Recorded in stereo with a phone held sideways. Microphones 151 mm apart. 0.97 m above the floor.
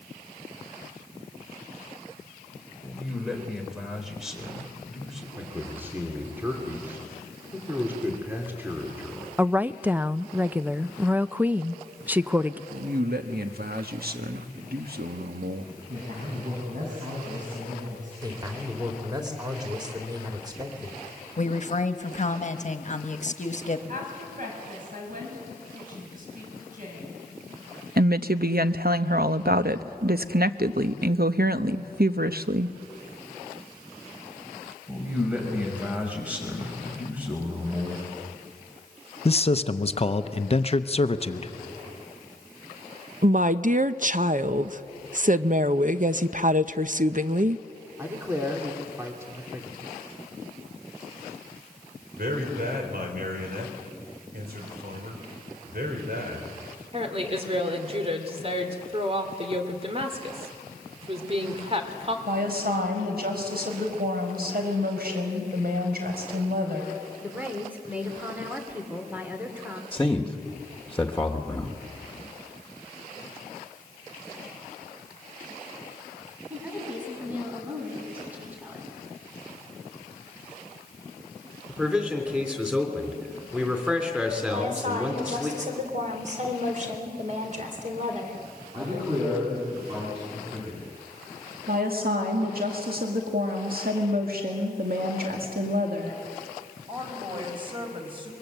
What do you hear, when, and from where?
2.8 s a man speaking: centre (ahead or behind), 4 m
5.4 s a man speaking: 10° right (ahead or behind), 3.5 m
9.4 s a woman speaking: 10° right (ahead or behind), 0.5 m
12.7 s a man speaking: 70° right (ahead or behind), 1.5 m
15.9 s a man speaking: 55° right (ahead or behind), 7 m
18.2 s a man speaking: 25° right (ahead or behind), 3.5 m
21.4 s a woman speaking: 50° left (ahead or behind), 1.2 m
23.9 s a woman speaking: 60° right (ahead or behind), 6.5 m
28.0 s a woman speaking: 70° right (ahead or behind), 0.7 m
34.9 s a man speaking: 10° right (ahead or behind), 6.5 m
39.2 s a man speaking: 40° left (ahead or behind), 0.8 m
43.2 s a woman speaking: 55° right (ahead or behind), 0.7 m
48.0 s a man speaking: 15° right (ahead or behind), 2.5 m
52.2 s a man speaking: 70° right (ahead or behind), 5 m
56.9 s a woman speaking: 35° right (ahead or behind), 3 m
62.2 s a woman speaking: 70° right (ahead or behind), 4.5 m
67.2 s a woman speaking: 10° right (ahead or behind), 3.5 m
69.9 s a man speaking: 10° left (ahead or behind), 1.5 m
76.5 s a woman speaking: 10° right (ahead or behind), 8 m
81.7 s a man speaking: 5° right (ahead or behind), 3.5 m
84.5 s a woman speaking: 50° right (ahead or behind), 4 m
88.7 s a man speaking: 40° right (ahead or behind), 9.5 m
91.7 s a woman speaking: 70° right (ahead or behind), 2 m
96.9 s a woman speaking: 35° right (ahead or behind), 4.5 m